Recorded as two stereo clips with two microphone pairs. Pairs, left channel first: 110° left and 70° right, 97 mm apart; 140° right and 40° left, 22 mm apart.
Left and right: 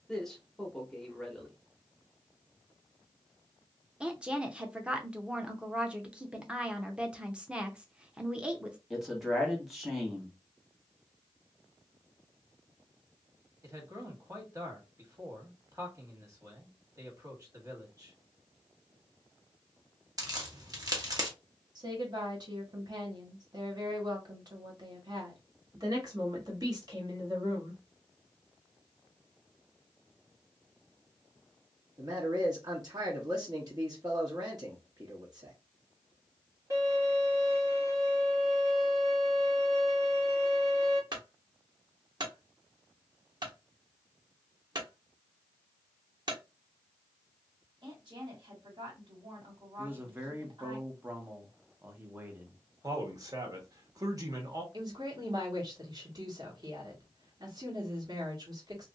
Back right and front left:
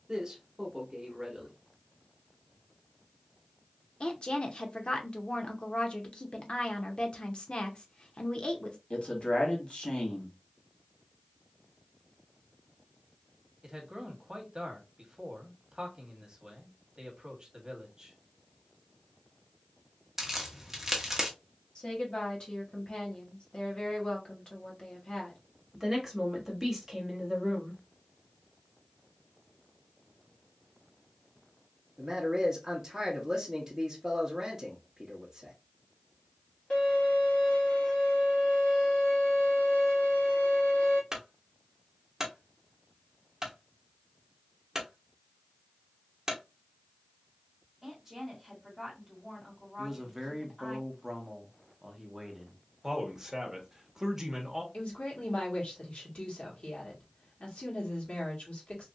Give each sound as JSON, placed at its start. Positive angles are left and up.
{"t": 0.1, "sound": "a man speaking", "azimuth_deg": 30, "distance_m": 1.0}
{"t": 4.0, "sound": "a woman speaking", "azimuth_deg": -145, "distance_m": 0.7}
{"t": 8.9, "sound": "a man speaking", "azimuth_deg": -160, "distance_m": 1.5}
{"t": 13.6, "sound": "a man speaking", "azimuth_deg": -15, "distance_m": 1.3}
{"t": 20.2, "sound": "a crack", "azimuth_deg": -30, "distance_m": 1.0}
{"t": 21.8, "sound": "a woman speaking", "azimuth_deg": -105, "distance_m": 1.2}
{"t": 25.7, "sound": "a woman speaking", "azimuth_deg": -30, "distance_m": 1.6}
{"t": 32.0, "sound": "a man speaking", "azimuth_deg": -25, "distance_m": 0.9}
{"t": 36.7, "sound": "a violin", "azimuth_deg": -120, "distance_m": 1.5}
{"t": 41.1, "sound": "a clunk", "azimuth_deg": -30, "distance_m": 1.1}
{"t": 47.8, "sound": "a woman speaking", "azimuth_deg": -30, "distance_m": 1.6}
{"t": 49.8, "sound": "a man speaking", "azimuth_deg": -15, "distance_m": 0.8}
{"t": 52.8, "sound": "a man speaking", "azimuth_deg": -25, "distance_m": 1.2}
{"t": 54.7, "sound": "a woman speaking", "azimuth_deg": -115, "distance_m": 1.7}